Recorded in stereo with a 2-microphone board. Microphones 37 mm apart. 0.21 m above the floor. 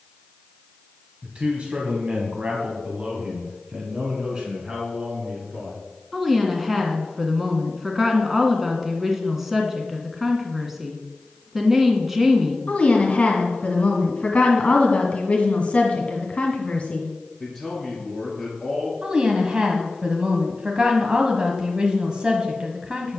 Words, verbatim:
The two struggling men grappled below him and had no notion of how long they had fought. Pollyanna had, for the moment, forgotten all about the original subject of the controversy. The name Jamie. Pollyanna had, for the moment, forgotten all about the original subject of the controversy. They tell me, Lord, that all. Pollyanna had, for the moment, forgotten all about the original subject of the controversy.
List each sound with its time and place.
1.2 s a man speaking: 30° right (ahead or behind), 1.4 m; by 5.8 s 20° right (ahead or behind), 3 m
6.1 s a woman speaking: 5° right (ahead or behind), 1.6 m
12.7 s a woman speaking: 40° left (ahead or behind), 2 m
17.4 s a man speaking: 5° right (ahead or behind), 2 m
19.0 s a woman speaking: 25° right (ahead or behind), 1.1 m